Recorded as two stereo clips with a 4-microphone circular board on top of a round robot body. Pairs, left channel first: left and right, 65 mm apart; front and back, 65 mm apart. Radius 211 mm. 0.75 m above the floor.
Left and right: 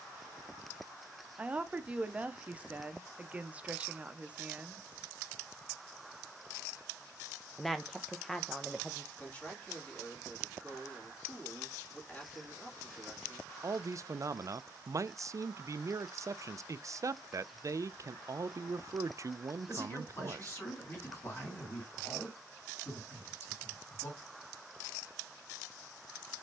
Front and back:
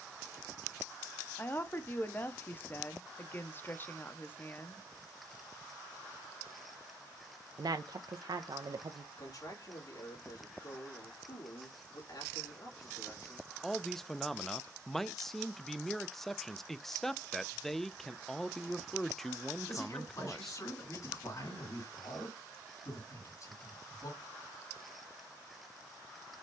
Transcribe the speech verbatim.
I offered you enough, he said, again stretching out his hand. The man kept his hat on in the peasant's... Contraction of the earth as it goes and cools would act in the opposite direction. All these phenomena might seem to be mere exceptions, except that they can all be referred to one Does common cause. Does it your pleasure, sir, that we decline or we fall? With a pen and take out the book.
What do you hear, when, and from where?
1.4 s a woman speaking: 35° right, 0.9 m
7.6 s a woman speaking: 175° left, 0.6 m
9.2 s a man speaking: 20° left, 2.5 m
13.6 s a man speaking: 85° right, 0.5 m
19.7 s a man speaking: 40° left, 3.5 m